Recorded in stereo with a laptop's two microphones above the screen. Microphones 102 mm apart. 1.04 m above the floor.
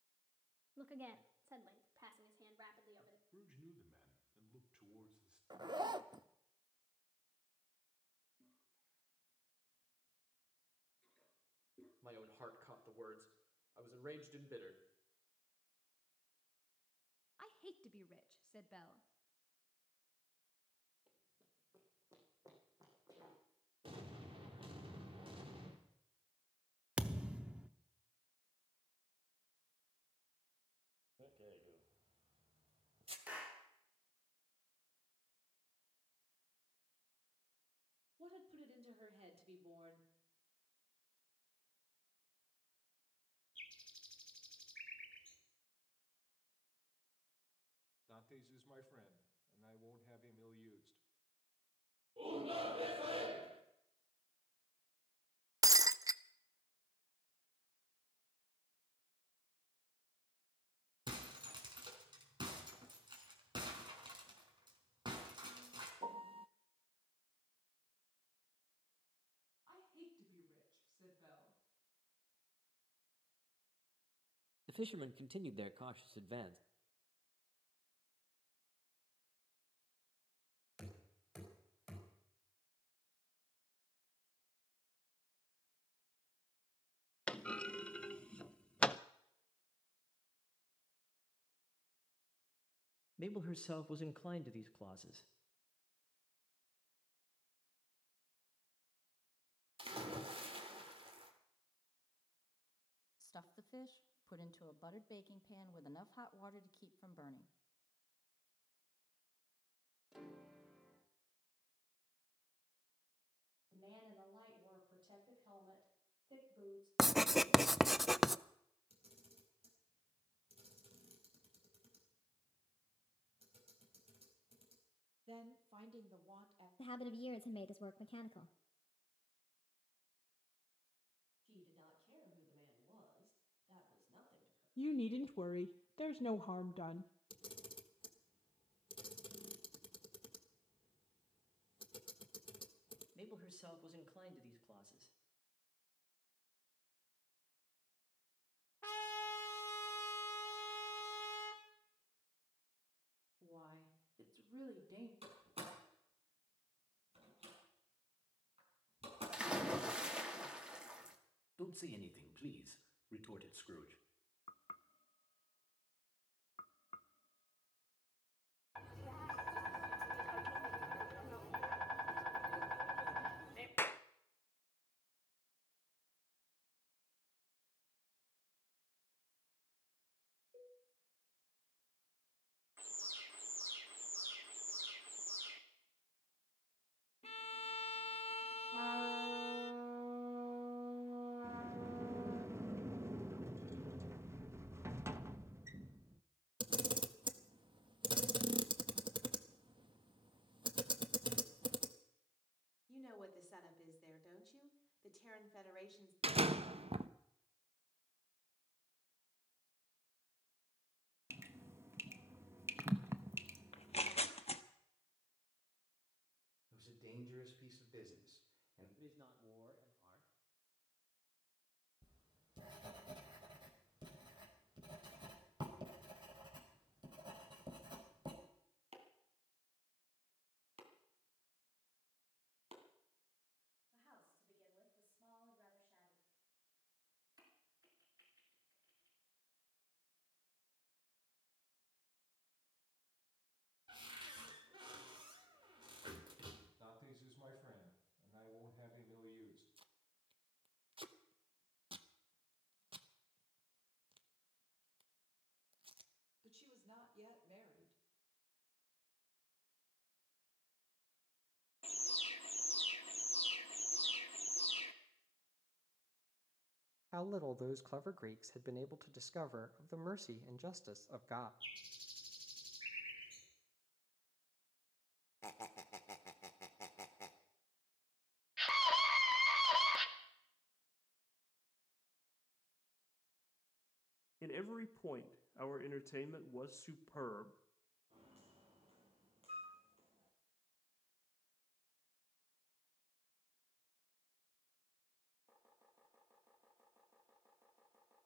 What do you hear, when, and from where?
0.8 s a woman speaking: 10° right (ahead or behind), 1.1 m; by 3.2 s 40° right (ahead or behind), 2.5 m
3.3 s a man speaking: 10° right (ahead or behind), 3.5 m
5.5 s a zipper: 45° right (ahead or behind), 0.7 m
8.4 s a toilet flushing: 5° left (ahead or behind), 5 m
12.0 s a man speaking: 25° right (ahead or behind), 4 m
17.4 s a woman speaking: 10° left (ahead or behind), 0.8 m
21.1 s running footsteps: 10° right (ahead or behind), 2.5 m; by 23.4 s 35° right (ahead or behind), 5 m
23.8 s an explosion: 60° right (ahead or behind), 3.5 m
27.0 s a thud: 10° right (ahead or behind), 0.8 m
31.2 s a rattle: 65° right (ahead or behind), 2 m
33.3 s a clap: 15° right (ahead or behind), 3 m
38.2 s a woman speaking: 80° right, 3 m
43.5 s a bird: 10° left (ahead or behind), 2.0 m
48.1 s a man speaking: centre (ahead or behind), 3 m
52.2 s a shout: 65° right (ahead or behind), 3 m
55.6 s breaking glass: 35° right (ahead or behind), 0.5 m
61.1 s breaking glass: 50° right (ahead or behind), 4.5 m
66.0 s a piano: 60° right (ahead or behind), 0.6 m
69.7 s a woman speaking: 45° right (ahead or behind), 8 m
74.7 s a man speaking: 60° right (ahead or behind), 0.7 m
80.8 s knocking: centre (ahead or behind), 4.5 m
87.3 s a clunk: 10° left (ahead or behind), 0.7 m
93.2 s a man speaking: 10° left (ahead or behind), 0.7 m
99.8 s a splash: 60° right (ahead or behind), 2.5 m
103.2 s a woman speaking: 40° left (ahead or behind), 1.2 m
110.1 s a piano: 5° right (ahead or behind), 1.8 m
113.7 s a woman speaking: 50° right (ahead or behind), 7.5 m
117.0 s writing: centre (ahead or behind), 0.5 m
118.9 s a camera shutter: 75° right (ahead or behind), 4 m
125.3 s a woman speaking: 65° right (ahead or behind), 2 m
126.8 s a woman speaking: 60° left (ahead or behind), 0.6 m
131.4 s a woman speaking: 75° right (ahead or behind), 7.5 m
134.8 s a woman speaking: 65° left (ahead or behind), 0.6 m
137.3 s a camera shutter: 55° left (ahead or behind), 1.4 m
143.2 s a man speaking: 10° right (ahead or behind), 2 m
148.8 s a trumpet: 15° left (ahead or behind), 3.5 m
153.4 s a woman speaking: 35° right (ahead or behind), 3 m
155.2 s a door slam: 70° right (ahead or behind), 6 m
159.3 s a splash: 10° right (ahead or behind), 2.5 m
161.6 s a man speaking: 20° left (ahead or behind), 1.7 m
164.5 s knocking: 65° left (ahead or behind), 0.5 m
168.8 s tapping: centre (ahead or behind), 4 m
173.8 s a clap: 20° left (ahead or behind), 0.5 m
180.5 s a cowbell: 80° right, 5.5 m
182.8 s an alarm: 25° right (ahead or behind), 1.4 m
187.2 s a violin: 80° left, 0.9 m
188.7 s a trumpet: 75° right (ahead or behind), 5.5 m
191.4 s a sliding door: 25° right (ahead or behind), 0.6 m
196.6 s a camera shutter: 50° right (ahead or behind), 0.7 m
202.9 s a woman speaking: centre (ahead or behind), 2.5 m
206.2 s a door slam: 70° right (ahead or behind), 0.7 m
211.3 s dripping: 25° right (ahead or behind), 0.7 m
213.7 s tearing paper: 80° left, 0.9 m
216.7 s a man speaking: 40° right (ahead or behind), 4 m
219.0 s a man speaking: 40° right (ahead or behind), 1.6 m
222.0 s writing: 50° right (ahead or behind), 4.5 m
228.9 s chopping: 75° right (ahead or behind), 2.5 m
233.9 s a woman speaking: 20° right (ahead or behind), 8.5 m
237.4 s a crack: 35° right (ahead or behind), 4 m
243.9 s a cupboard door: 50° right (ahead or behind), 3 m
246.8 s a man speaking: 45° right (ahead or behind), 5.5 m
249.8 s tape being pulled: 60° right (ahead or behind), 0.8 m
256.4 s a woman speaking: 80° right, 4.5 m
261.8 s an alarm: 85° left, 1.1 m
267.1 s a man speaking: 30° right (ahead or behind), 0.7 m
271.6 s a bird: 50° right (ahead or behind), 5 m
275.4 s a squeak: 25° left (ahead or behind), 0.9 m
278.6 s a scream: centre (ahead or behind), 2.5 m
284.4 s a man speaking: 25° left (ahead or behind), 0.9 m
288.1 s footsteps: 75° right (ahead or behind), 6.5 m; by 290.3 s 70° right (ahead or behind), 4 m
289.5 s a flute: 70° right (ahead or behind), 3 m
295.5 s chopping: 25° right (ahead or behind), 7.5 m